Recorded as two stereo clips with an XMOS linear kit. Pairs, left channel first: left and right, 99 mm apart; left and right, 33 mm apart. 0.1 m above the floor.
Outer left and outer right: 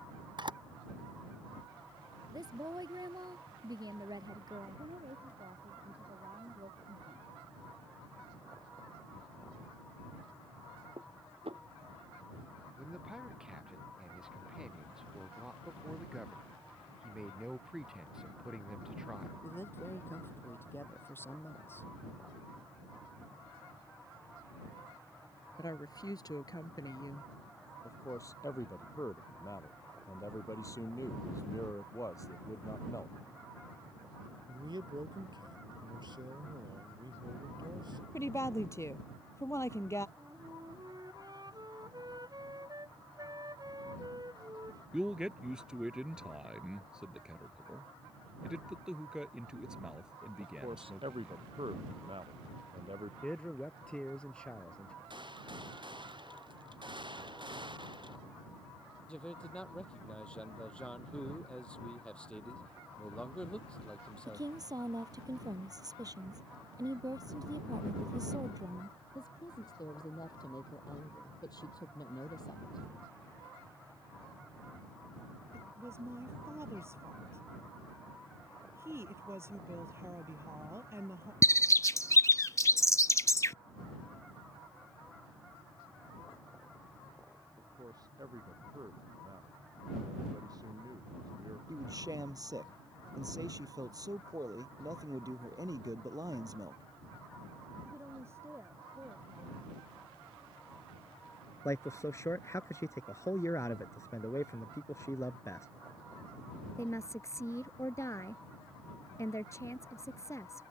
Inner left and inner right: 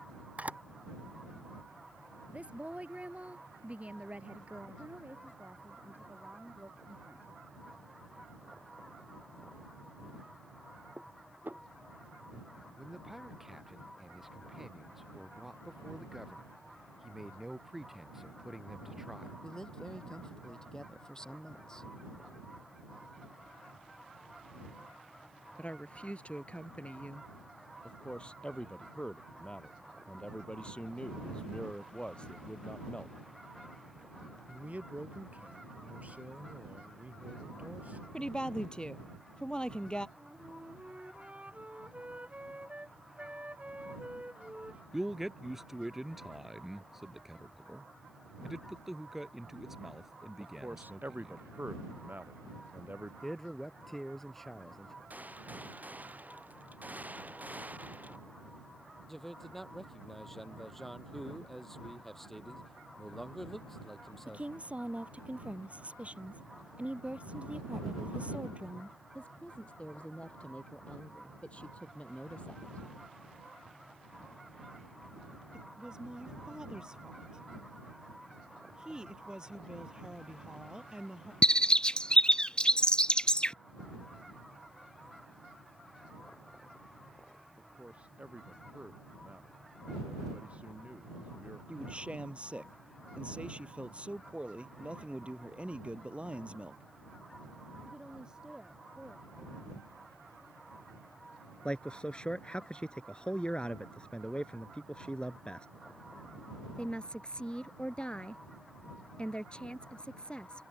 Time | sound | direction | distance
0.4 | a camera shutter | 50° right (ahead or behind) | ?
2.3 | a woman speaking | 45° right (ahead or behind) | ?
4.7 | a woman speaking | 85° right | ?
11.0 | dishes clattering | 75° right (ahead or behind) | ?
12.8 | a man speaking | 5° right (ahead or behind) | ?
19.4 | a man speaking | 25° left (ahead or behind) | ?
25.6 | a woman speaking | 40° left (ahead or behind) | ?
27.8 | a man speaking | 35° left (ahead or behind) | ?
34.5 | a man speaking | 50° right (ahead or behind) | ?
38.1 | a woman speaking | 30° left (ahead or behind) | ?
40.2 | a flute | 40° right (ahead or behind) | ?
44.9 | a man speaking | 10° right (ahead or behind) | ?
50.4 | a man speaking | 65° right (ahead or behind) | ?
53.2 | a man speaking | 10° left (ahead or behind) | ?
55.1 | a gunshot | 55° right (ahead or behind) | ?
59.1 | a man speaking | 10° left (ahead or behind) | ?
64.3 | a woman speaking | 40° right (ahead or behind) | ?
69.2 | a woman speaking | 40° left (ahead or behind) | ?
75.5 | a woman speaking | 25° right (ahead or behind) | ?
81.4 | a bird | 30° left (ahead or behind) | ?
87.6 | a man speaking | 40° right (ahead or behind) | ?
91.7 | a man speaking | 40° right (ahead or behind) | ?
97.8 | a woman speaking | 25° right (ahead or behind) | ?
101.7 | a man speaking | 30° left (ahead or behind) | ?
106.8 | a woman speaking | 30° left (ahead or behind) | ?